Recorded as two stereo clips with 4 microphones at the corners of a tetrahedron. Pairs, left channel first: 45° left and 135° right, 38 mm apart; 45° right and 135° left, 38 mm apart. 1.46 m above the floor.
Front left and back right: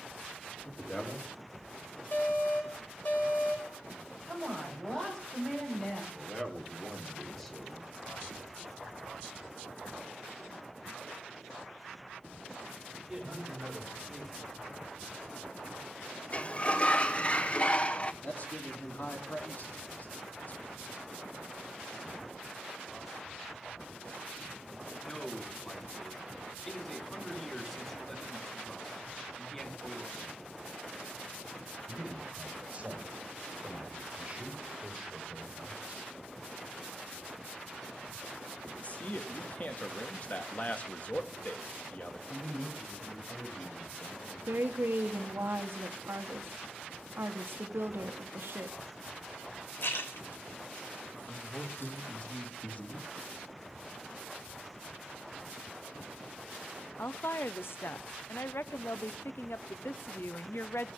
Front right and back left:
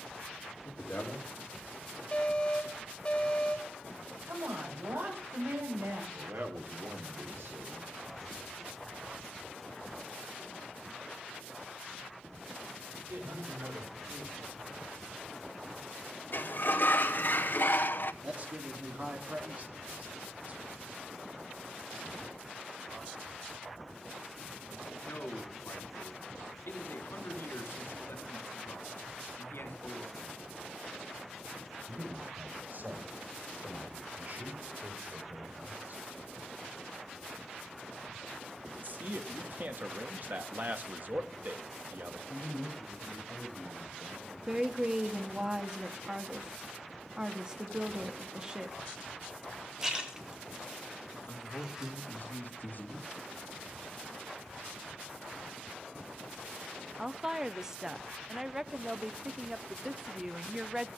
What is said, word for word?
Together. Come on, lock the man now. Well, that was one big silly. Get under another seat. That's giving him high praise. No, Frankfurt. It is a hundred years since the lesson began to go. See if you can't arrange that last resort day, the other. Very grave and wise was Argus, Argus, the builder of the ship. I'll fire this stuff, and I reckon they'll be picking up the bits of you in your red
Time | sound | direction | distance
0.7 | a man speaking | 15° right | 3 m
2.1 | an alarm | 15° left | 2.5 m
4.2 | a woman speaking | 120° left | 8 m
6.1 | a man speaking | 130° left | 3.5 m
13.1 | a man speaking | 145° left | 8 m
16.3 | a sliding door | 15° right | 0.9 m
18.2 | a man speaking | 85° left | 3.5 m
25.0 | a man speaking | 35° right | 3.5 m
31.9 | a man speaking | 165° left | 5 m
38.8 | a man speaking | 95° left | 1.9 m
42.3 | a man speaking | 55° left | 7.5 m
44.5 | a woman speaking | 160° right | 1.1 m
49.8 | a splash | 60° left | 3 m
51.3 | a man speaking | 5° right | 3 m
57.0 | a woman speaking | 55° left | 0.7 m